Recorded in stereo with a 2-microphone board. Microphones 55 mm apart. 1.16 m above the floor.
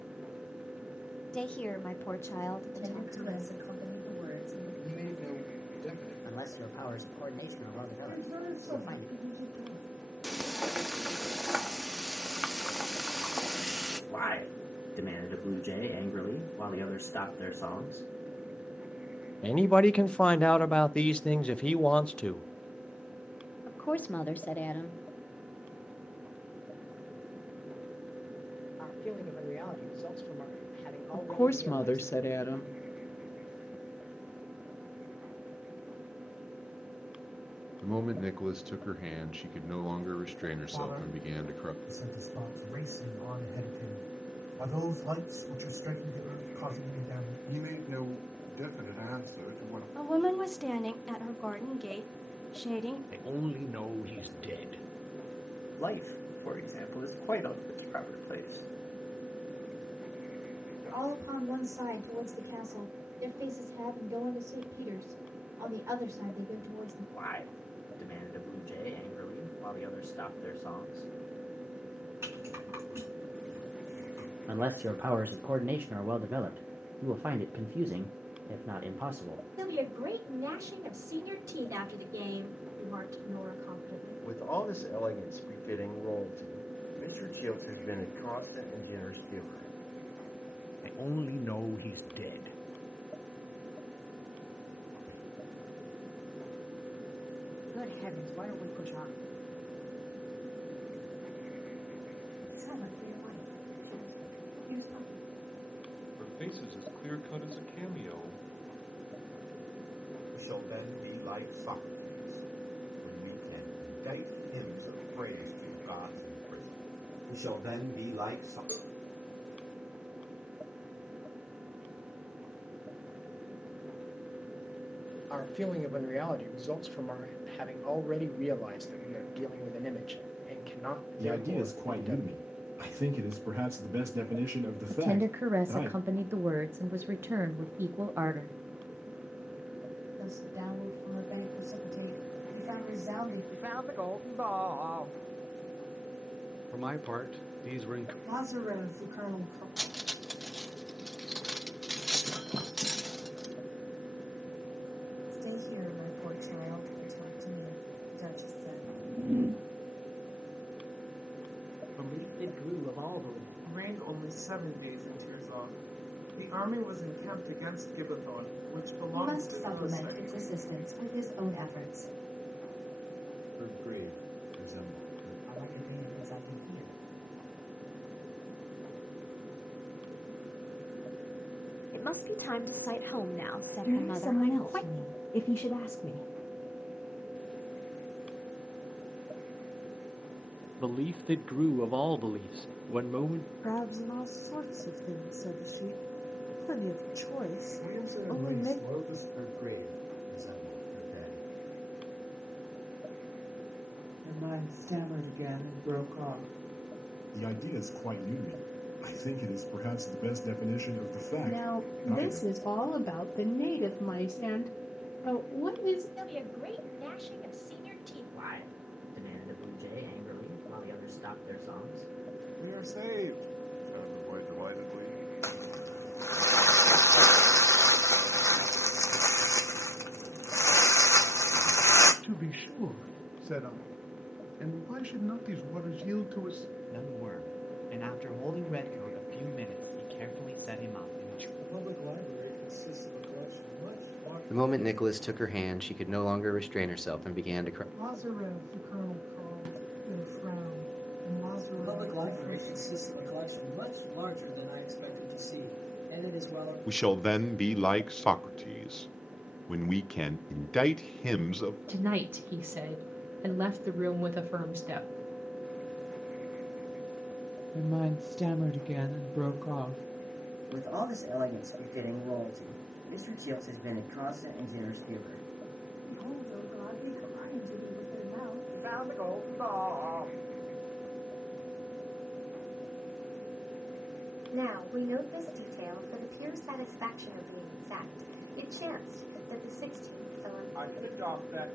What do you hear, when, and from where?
1.3 s a woman speaking: 15° left (ahead or behind), 1.0 m; by 3.5 s 70° left (ahead or behind), 1.5 m
2.6 s a woman speaking: 70° right (ahead or behind), 6.5 m
4.8 s a man speaking: 15° left (ahead or behind), 1.2 m
6.2 s a man speaking: 65° left (ahead or behind), 1.1 m
8.1 s a man speaking: 70° right (ahead or behind), 1.3 m
10.2 s frying: 10° right (ahead or behind), 0.6 m
14.1 s a man speaking: 35° left (ahead or behind), 1.5 m
19.4 s a man speaking: 20° left (ahead or behind), 0.5 m
23.7 s a woman speaking: 30° left (ahead or behind), 0.7 m
28.8 s a man speaking: 15° left (ahead or behind), 1.7 m
31.1 s a woman speaking: 50° left (ahead or behind), 0.7 m
37.8 s a man speaking: 10° right (ahead or behind), 0.7 m
40.7 s a man speaking: 60° right (ahead or behind), 7 m
47.5 s a man speaking: 55° right (ahead or behind), 1.8 m
50.0 s a woman speaking: 5° left (ahead or behind), 1.0 m
53.1 s a man speaking: 25° right (ahead or behind), 0.8 m
55.8 s a man speaking: 55° left (ahead or behind), 1.2 m
60.8 s a woman speaking: 65° right (ahead or behind), 5.5 m
67.1 s a man speaking: 60° left (ahead or behind), 1.4 m
72.2 s a rattle: 55° right (ahead or behind), 3 m
74.5 s a man speaking: 40° right (ahead or behind), 0.7 m
79.6 s a woman speaking: 75° right (ahead or behind), 3.5 m
84.2 s a man speaking: 50° left (ahead or behind), 1.6 m
90.8 s a man speaking: 40° left (ahead or behind), 0.5 m
95.1 s whispering: 75° right (ahead or behind), 3 m
97.7 s a woman speaking: 20° left (ahead or behind), 1.2 m
102.5 s a woman speaking: 45° right (ahead or behind), 3 m
106.2 s a man speaking: 20° left (ahead or behind), 1.2 m
110.3 s a man speaking: 75° right (ahead or behind), 4.5 m
117.3 s a man speaking: 85° right, 4 m
118.7 s a cowbell: 40° right (ahead or behind), 3.5 m
125.3 s a man speaking: centre (ahead or behind), 1.5 m
131.2 s a man speaking: 60° right (ahead or behind), 1.6 m
134.9 s a woman speaking: 45° right (ahead or behind), 0.7 m
140.2 s a woman speaking: 60° right (ahead or behind), 5.5 m
143.5 s a man speaking: 25° right (ahead or behind), 0.5 m
146.7 s a man speaking: 15° right (ahead or behind), 0.6 m
148.2 s a woman speaking: 70° right (ahead or behind), 2.5 m
149.8 s cutlery clinking: 10° right (ahead or behind), 0.6 m
155.3 s a woman speaking: 75° right (ahead or behind), 4 m
158.8 s a whoosh: 35° right (ahead or behind), 0.6 m
162.0 s a man speaking: 25° right (ahead or behind), 1.1 m
163.7 s a woman speaking: 70° right (ahead or behind), 2 m
169.1 s a woman speaking: 70° right (ahead or behind), 3 m
173.6 s a man speaking: 55° right (ahead or behind), 3 m
175.5 s a man speaking: 70° right (ahead or behind), 5 m
181.9 s a woman speaking: 35° left (ahead or behind), 0.7 m
183.8 s a woman speaking: 45° left (ahead or behind), 0.7 m
190.8 s a man speaking: 20° right (ahead or behind), 0.5 m
193.6 s a woman speaking: 60° left (ahead or behind), 0.6 m
197.8 s a man speaking: 70° right (ahead or behind), 4.5 m
199.3 s a man speaking: 85° right, 3 m
204.2 s a woman speaking: 75° right (ahead or behind), 1.6 m
207.3 s a man speaking: 75° left (ahead or behind), 1.4 m
211.4 s a woman speaking: 60° left (ahead or behind), 0.9 m
216.2 s a woman speaking: centre (ahead or behind), 1.9 m
218.3 s a man speaking: 70° right (ahead or behind), 4 m
222.6 s a man speaking: 70° right (ahead or behind), 0.8 m
225.4 s crumpling: 60° left (ahead or behind), 0.8 m
232.2 s a man speaking: 20° right (ahead or behind), 1.3 m
236.9 s a man speaking: 20° left (ahead or behind), 1.0 m
241.6 s a man speaking: 75° right (ahead or behind), 3 m
244.5 s a man speaking: 10° left (ahead or behind), 0.8 m
247.9 s a woman speaking: 80° right, 6 m
251.8 s a man speaking: 80° right, 5 m
256.9 s a man speaking: 10° left (ahead or behind), 0.6 m
261.9 s a woman speaking: 40° right (ahead or behind), 1.2 m
267.7 s a woman speaking: 15° right (ahead or behind), 0.8 m
270.7 s a man speaking: 80° right, 2.5 m
276.1 s a woman speaking: 80° right, 5 m
278.7 s a man speaking: 40° right (ahead or behind), 3 m
284.5 s a woman speaking: 80° right, 2.5 m
290.8 s a woman speaking: 45° right (ahead or behind), 3 m